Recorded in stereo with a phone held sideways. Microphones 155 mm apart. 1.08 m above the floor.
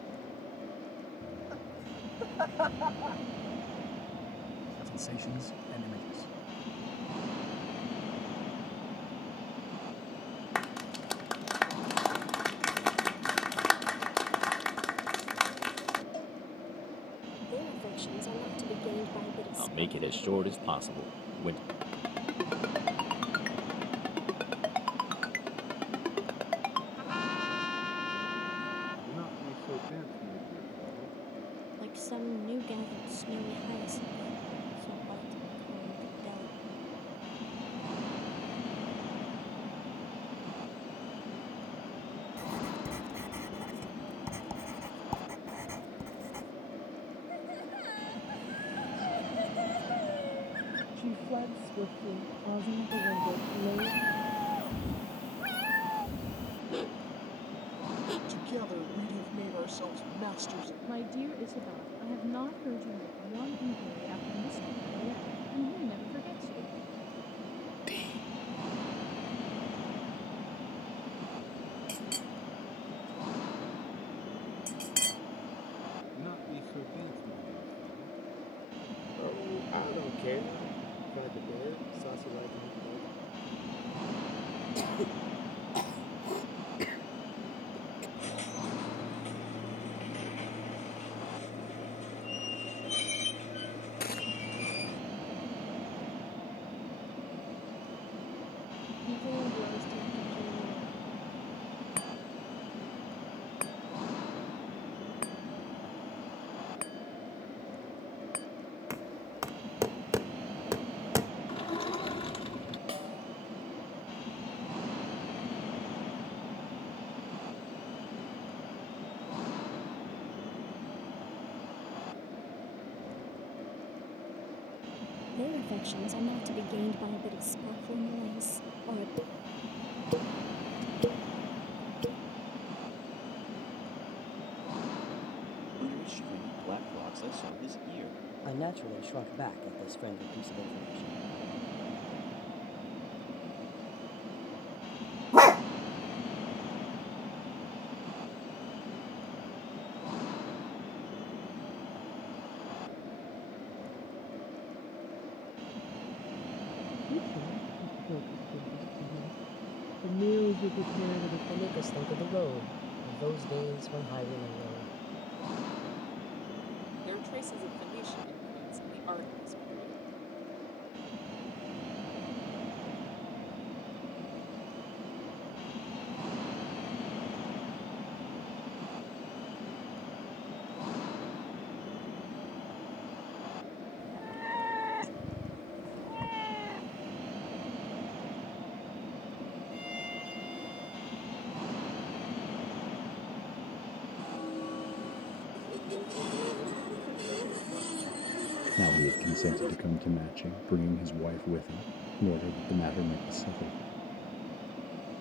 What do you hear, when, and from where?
1.2 s laughter: 20° right (ahead or behind)
4.8 s a man speaking: 20° left (ahead or behind)
10.6 s a clap: centre (ahead or behind)
16.1 s a cowbell: 30° left (ahead or behind)
17.4 s a woman speaking: 35° left (ahead or behind)
19.6 s a man speaking: 35° right (ahead or behind)
21.7 s a ringtone: 10° right (ahead or behind)
27.0 s a trumpet: 5° right (ahead or behind)
29.1 s a man speaking: 5° left (ahead or behind)
31.8 s a woman speaking: 40° right (ahead or behind)
42.4 s writing: 15° right (ahead or behind)
47.3 s laughter: 60° left (ahead or behind)
51.0 s a woman speaking: 55° right (ahead or behind)
52.9 s a cat meowing: 20° right (ahead or behind)
56.7 s a dog barking: centre (ahead or behind)
58.3 s a woman speaking: 45° right (ahead or behind)
60.9 s a woman speaking: 20° right (ahead or behind)
67.9 s whispering: 60° left (ahead or behind)
71.9 s a clink: 70° right (ahead or behind)
76.2 s a man speaking: 40° left (ahead or behind)
79.2 s a man speaking: 55° left (ahead or behind)
84.8 s throat clearing: 60° left (ahead or behind)
88.2 s a squeak: 50° left (ahead or behind)
94.0 s crushing: 80° left
99.1 s a woman speaking: 40° left (ahead or behind)
102.0 s a chime: 80° left
108.9 s knocking: 20° right (ahead or behind)
111.5 s a sliding door: 35° left (ahead or behind)
112.9 s a snare drum: 40° right (ahead or behind)
125.3 s a woman speaking: 45° right (ahead or behind)
129.2 s a pop: 60° right (ahead or behind)
135.8 s a man speaking: 50° right (ahead or behind)
138.4 s a man speaking: 35° left (ahead or behind)
145.3 s a dog barking: 20° right (ahead or behind)
156.9 s a woman speaking: 80° left
161.5 s a woman speaking: 25° left (ahead or behind)
167.1 s a woman speaking: 45° right (ahead or behind)
184.0 s a cat meowing: 15° right (ahead or behind)
189.7 s a violin: 10° right (ahead or behind)
194.2 s a bell: 35° left (ahead or behind)
195.6 s a squeak: 40° right (ahead or behind)
198.8 s a man speaking: 65° left (ahead or behind)